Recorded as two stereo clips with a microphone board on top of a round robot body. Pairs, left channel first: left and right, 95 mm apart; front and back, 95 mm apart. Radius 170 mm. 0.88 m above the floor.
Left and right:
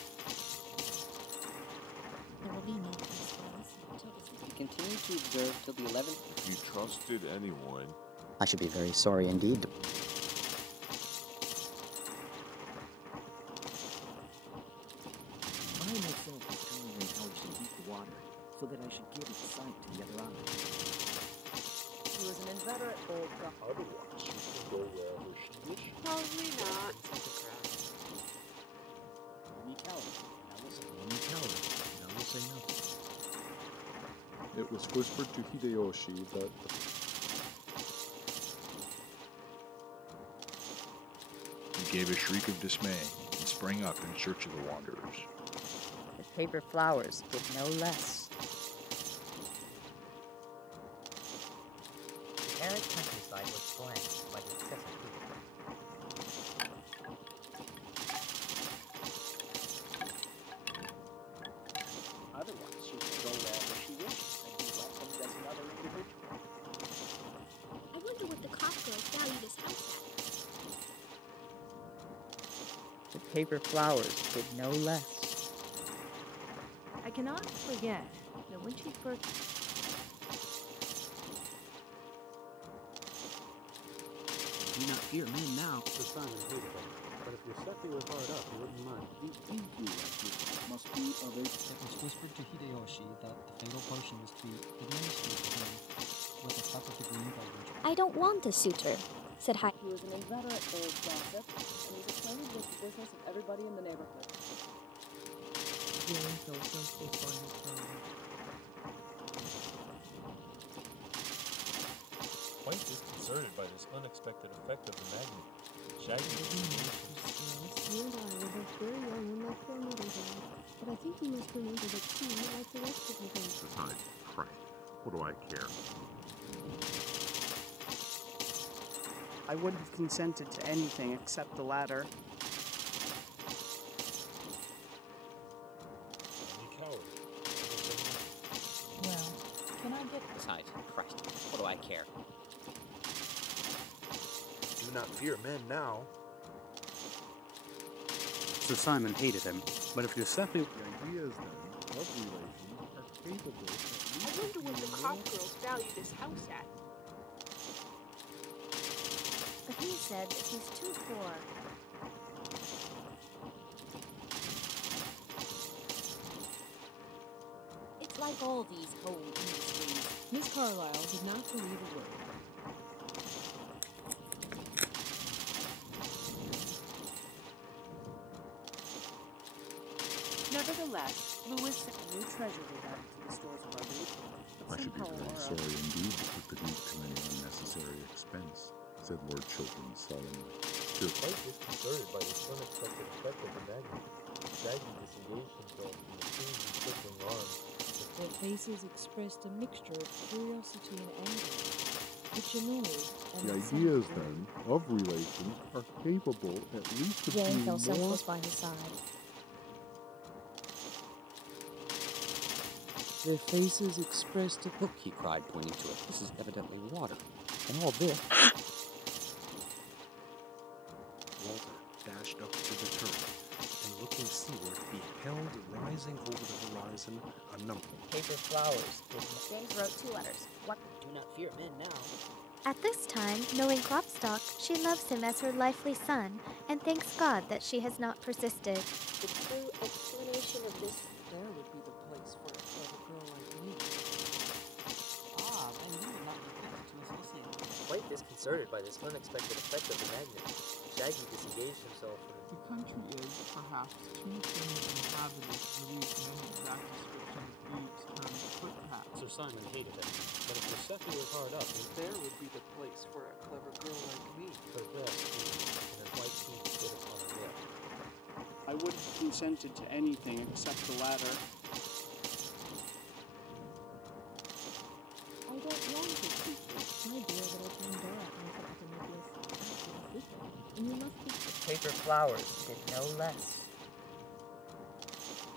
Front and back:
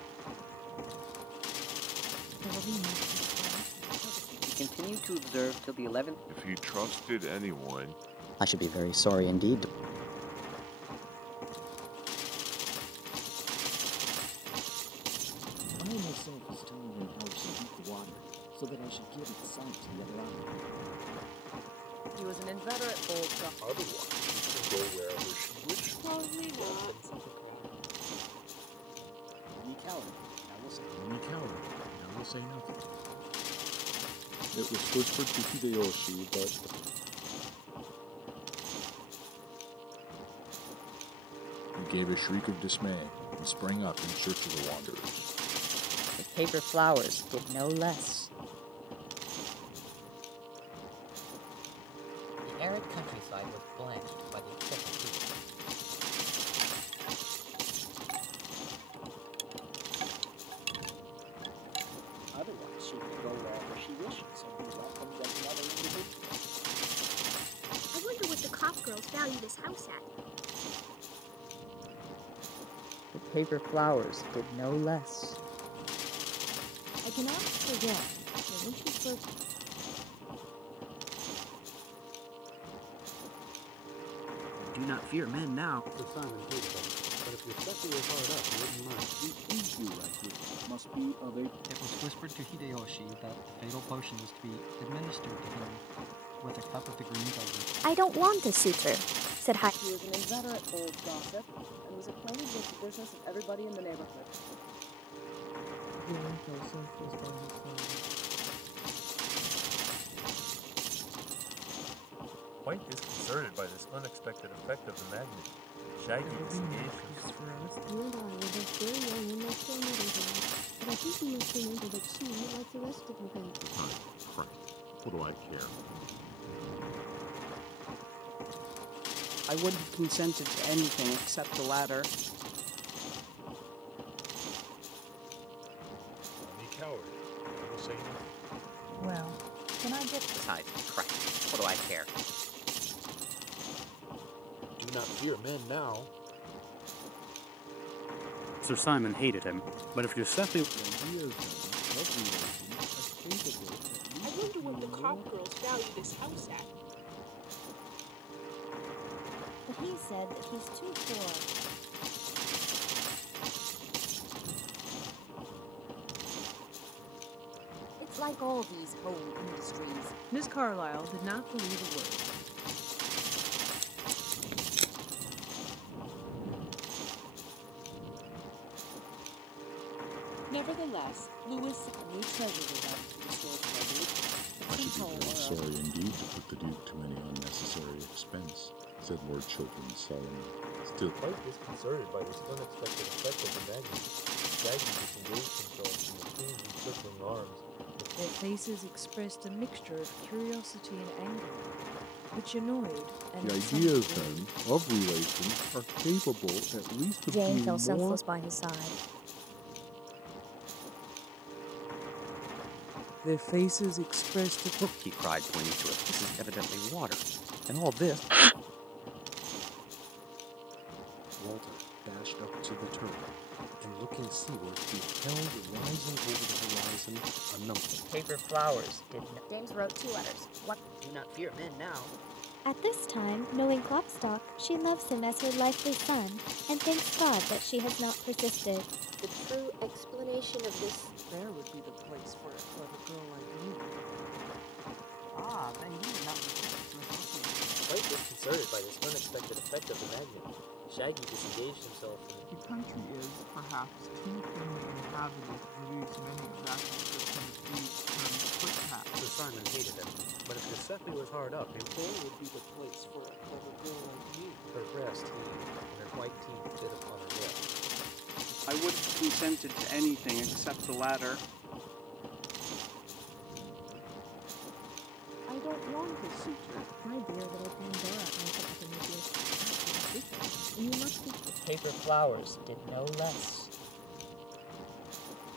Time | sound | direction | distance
2.4 | a woman speaking | 55° left | ?
4.5 | a man speaking | 75° left | ?
6.3 | a man speaking | 105° left | ?
8.4 | a man speaking | 40° right | ?
15.8 | a man speaking | 20° right | ?
22.2 | a woman speaking | 110° right | ?
23.6 | a man speaking | 105° right | ?
26.0 | a woman speaking | 10° left | ?
29.5 | a man speaking | 130° left | ?
30.9 | a man speaking | 45° right | ?
34.5 | a man speaking | 40° left | ?
41.8 | a man speaking | 15° left | ?
46.2 | a woman speaking | 145° left | ?
52.5 | a man speaking | 150° left | ?
56.6 | a chime | 165° left | ?
62.3 | a man speaking | 170° left | ?
67.9 | a woman speaking | 120° left | ?
73.1 | a woman speaking | 20° right | ?
77.0 | a woman speaking | 15° right | ?
84.6 | a man speaking | 110° left | ?
85.9 | a man speaking | 45° right | ?
89.2 | a man speaking | 130° right | ?
91.7 | a man speaking | 100° left | ?
97.8 | a woman speaking | 110° left | ?
99.8 | a woman speaking | 55° left | ?
106.0 | a woman speaking | 30° right | ?
112.7 | a man speaking | 110° right | ?
116.2 | a woman speaking | 110° left | ?
117.9 | a woman speaking | 40° left | ?
123.6 | a man speaking | 25° right | ?
129.5 | a man speaking | 145° right | ?
136.4 | a man speaking | 85° right | ?
139.0 | a woman speaking | 120° left | ?
140.3 | a man speaking | 115° left | ?
144.6 | a man speaking | 30° left | ?
148.6 | a man speaking | 55° left | ?
150.8 | a man speaking | 35° right | ?
154.2 | a woman speaking | 170° left | ?
159.7 | a woman speaking | 5° left | ?
168.0 | a woman speaking | 55° left | ?
170.3 | a woman speaking | 80° right | ?
173.8 | tape being pulled | 160° right | ?
180.5 | a woman speaking | 15° right | ?
182.0 | a woman speaking | 155° right | ?
184.7 | a man speaking | 150° left | ?
191.2 | a man speaking | 135° right | ?
198.2 | a woman speaking | 90° right | ?
203.4 | a man speaking | 50° left | ?
207.3 | a woman speaking | 120° right | ?
213.2 | a woman speaking | 55° right | ?
214.8 | a man speaking | 85° right | ?
218.3 | a gasp | 130° left | ?
221.4 | a man speaking | 175° right | ?
227.9 | a woman speaking | 100° right | ?
229.5 | a woman speaking | 45° left | ?
230.9 | a man speaking | 85° right | ?
232.7 | a woman speaking | straight ahead | ?
239.2 | a woman speaking | 130° left | ?
241.3 | a woman speaking | 130° left | ?
245.3 | a man speaking | 65° right | ?
247.9 | a man speaking | 40° right | ?
252.5 | a woman speaking | 55° right | ?
259.1 | a man speaking | 60° right | ?
262.0 | a woman speaking | 10° left | ?
264.7 | a man speaking | 125° right | ?
268.7 | a man speaking | 105° left | ?
275.5 | a woman speaking | 90° right | ?
277.0 | a woman speaking | 65° left | ?
281.5 | a woman speaking | 20° left | ?